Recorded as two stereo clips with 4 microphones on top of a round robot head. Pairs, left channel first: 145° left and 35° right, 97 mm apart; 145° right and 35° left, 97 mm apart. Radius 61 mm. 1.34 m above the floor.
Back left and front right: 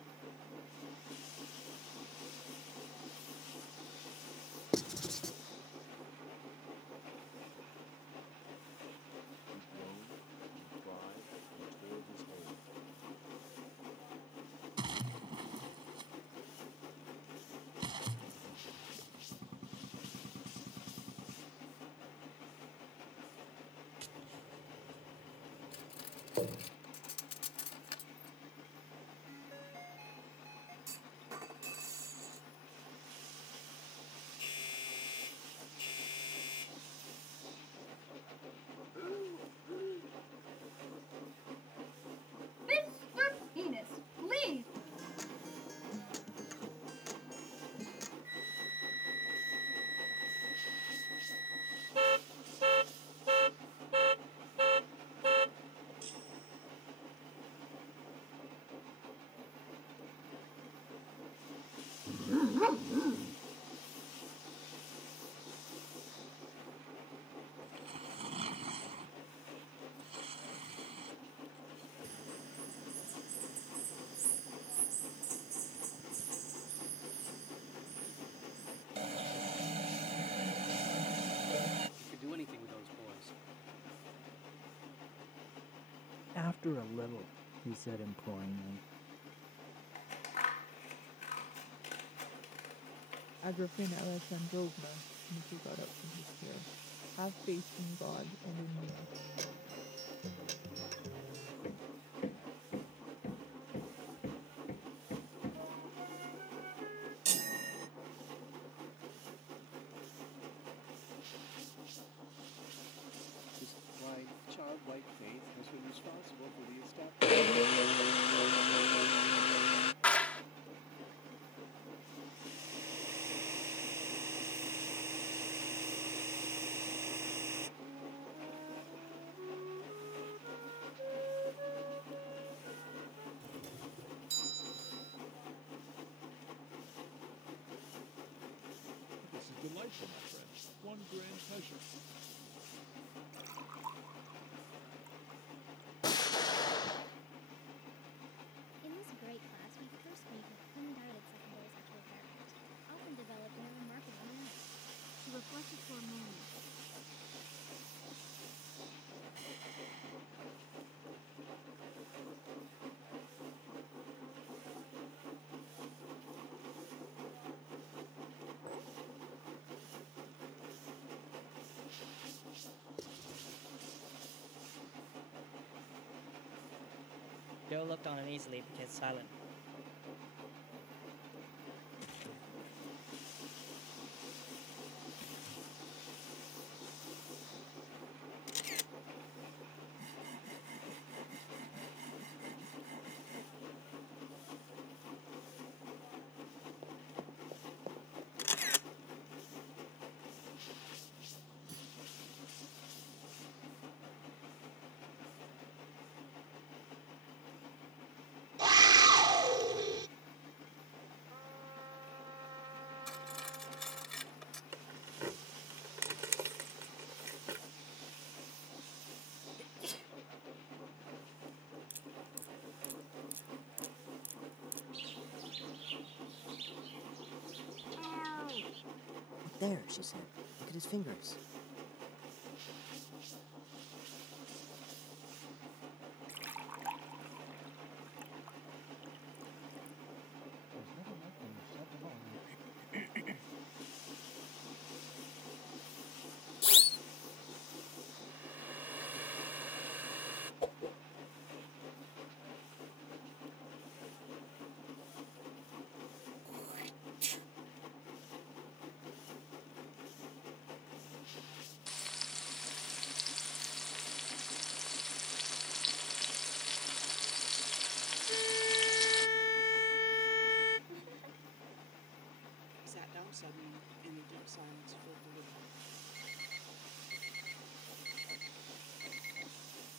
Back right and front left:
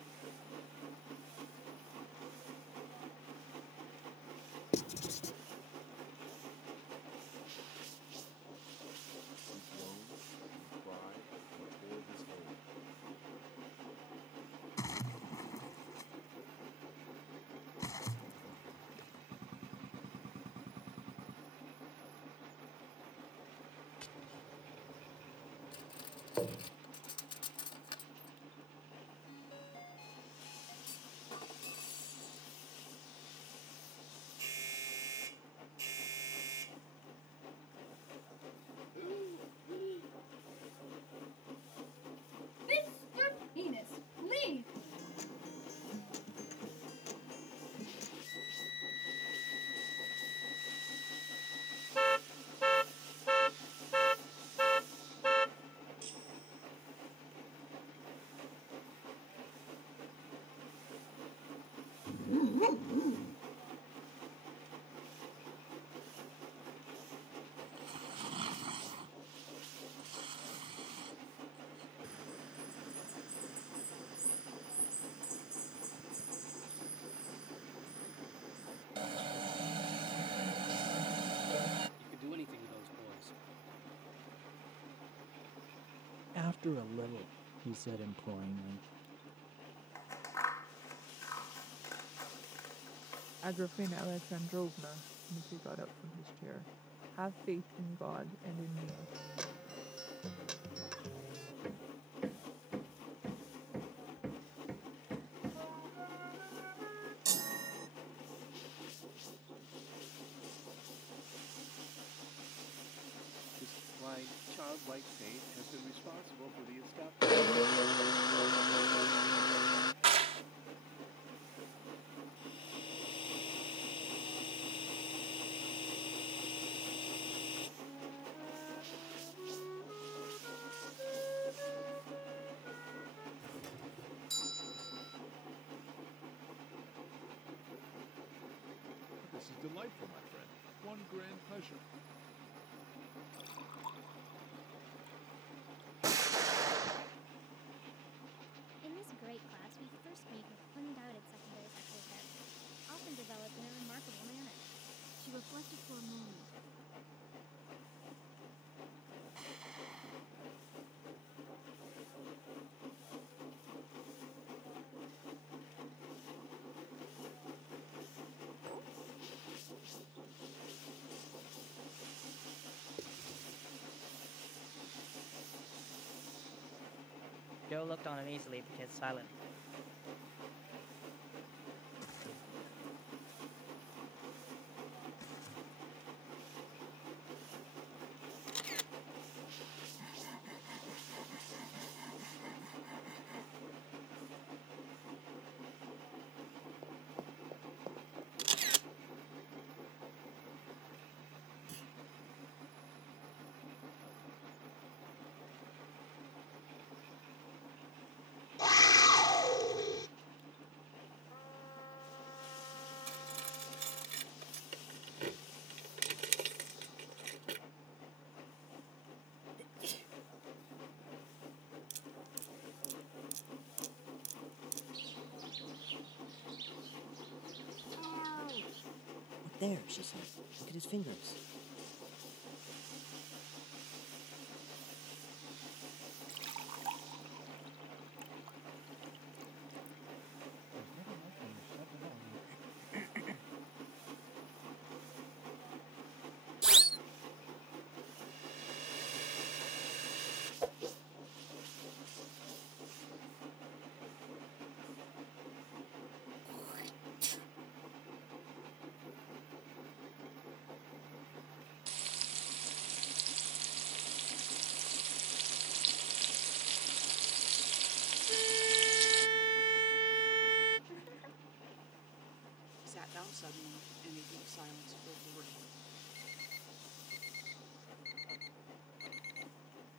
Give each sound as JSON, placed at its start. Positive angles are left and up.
{"t": 4.7, "sound": "writing", "azimuth_deg": -130}
{"t": 9.5, "sound": "a man speaking", "azimuth_deg": 170}
{"t": 14.8, "sound": "a splash", "azimuth_deg": -85}
{"t": 19.3, "sound": "a gunshot", "azimuth_deg": -5}
{"t": 24.0, "sound": "tapping", "azimuth_deg": -65}
{"t": 25.7, "sound": "cutlery clinking", "azimuth_deg": 175}
{"t": 29.3, "sound": "a ringtone", "azimuth_deg": -100}
{"t": 30.9, "sound": "a clunk", "azimuth_deg": -95}
{"t": 34.4, "sound": "an alarm", "azimuth_deg": 95}
{"t": 38.9, "sound": "breathing", "azimuth_deg": -150}
{"t": 42.7, "sound": "a shout", "azimuth_deg": -120}
{"t": 44.7, "sound": "a guitar", "azimuth_deg": -125}
{"t": 48.2, "sound": "a flute", "azimuth_deg": -110}
{"t": 52.0, "sound": "an alarm", "azimuth_deg": -60}
{"t": 56.0, "sound": "a chime", "azimuth_deg": 0}
{"t": 62.1, "sound": "a dog barking", "azimuth_deg": -115}
{"t": 67.6, "sound": "tearing paper", "azimuth_deg": -5}
{"t": 72.0, "sound": "a bird", "azimuth_deg": -45}
{"t": 79.0, "sound": "an alarm", "azimuth_deg": -5}
{"t": 82.0, "sound": "a man speaking", "azimuth_deg": 55}
{"t": 86.3, "sound": "a man speaking", "azimuth_deg": 70}
{"t": 90.0, "sound": "scissors", "azimuth_deg": 155}
{"t": 93.4, "sound": "a woman speaking", "azimuth_deg": 115}
{"t": 98.9, "sound": "a guitar", "azimuth_deg": -45}
{"t": 101.6, "sound": "hammering", "azimuth_deg": 125}
{"t": 105.5, "sound": "a flute", "azimuth_deg": -30}
{"t": 107.2, "sound": "a chime", "azimuth_deg": -20}
{"t": 113.6, "sound": "a man speaking", "azimuth_deg": 115}
{"t": 117.2, "sound": "a blender", "azimuth_deg": 170}
{"t": 120.0, "sound": "a clap", "azimuth_deg": 65}
{"t": 122.4, "sound": "a hair dryer", "azimuth_deg": -105}
{"t": 127.8, "sound": "a flute", "azimuth_deg": -65}
{"t": 133.4, "sound": "a doorbell", "azimuth_deg": -55}
{"t": 139.2, "sound": "a man speaking", "azimuth_deg": -45}
{"t": 143.3, "sound": "a splash", "azimuth_deg": -100}
{"t": 146.0, "sound": "an explosion", "azimuth_deg": 90}
{"t": 148.8, "sound": "a woman speaking", "azimuth_deg": 130}
{"t": 155.2, "sound": "a woman speaking", "azimuth_deg": 75}
{"t": 159.3, "sound": "an explosion", "azimuth_deg": -45}
{"t": 168.7, "sound": "a clink", "azimuth_deg": -10}
{"t": 173.0, "sound": "writing", "azimuth_deg": 55}
{"t": 177.7, "sound": "a man speaking", "azimuth_deg": -65}
{"t": 182.0, "sound": "a splash", "azimuth_deg": 160}
{"t": 188.5, "sound": "a camera shutter", "azimuth_deg": 140}
{"t": 190.0, "sound": "sawing", "azimuth_deg": -45}
{"t": 196.8, "sound": "running footsteps", "azimuth_deg": -10}
{"t": 198.4, "sound": "a camera shutter", "azimuth_deg": 75}
{"t": 201.7, "sound": "a clunk", "azimuth_deg": 15}
{"t": 208.6, "sound": "a scream", "azimuth_deg": -90}
{"t": 211.3, "sound": "a trumpet", "azimuth_deg": -90}
{"t": 213.1, "sound": "cutlery clinking", "azimuth_deg": 55}
{"t": 214.7, "sound": "keys jangling", "azimuth_deg": 30}
{"t": 219.6, "sound": "a sneeze", "azimuth_deg": 50}
{"t": 221.9, "sound": "dripping", "azimuth_deg": 35}
{"t": 224.9, "sound": "a bird", "azimuth_deg": -15}
{"t": 227.8, "sound": "a cat meowing", "azimuth_deg": -135}
{"t": 229.4, "sound": "a man speaking", "azimuth_deg": -165}
{"t": 236.3, "sound": "a splash", "azimuth_deg": 30}
{"t": 240.8, "sound": "a man speaking", "azimuth_deg": 10}
{"t": 242.5, "sound": "throat clearing", "azimuth_deg": -30}
{"t": 246.6, "sound": "a siren", "azimuth_deg": 120}
{"t": 248.2, "sound": "a hair dryer", "azimuth_deg": 35}
{"t": 250.6, "sound": "a whoosh", "azimuth_deg": 110}
{"t": 256.4, "sound": "throat clearing", "azimuth_deg": -10}
{"t": 261.9, "sound": "frying", "azimuth_deg": 55}
{"t": 268.3, "sound": "a violin", "azimuth_deg": 85}
{"t": 270.9, "sound": "laughter", "azimuth_deg": -75}
{"t": 272.8, "sound": "a woman speaking", "azimuth_deg": -50}
{"t": 276.1, "sound": "an alarm clock", "azimuth_deg": -115}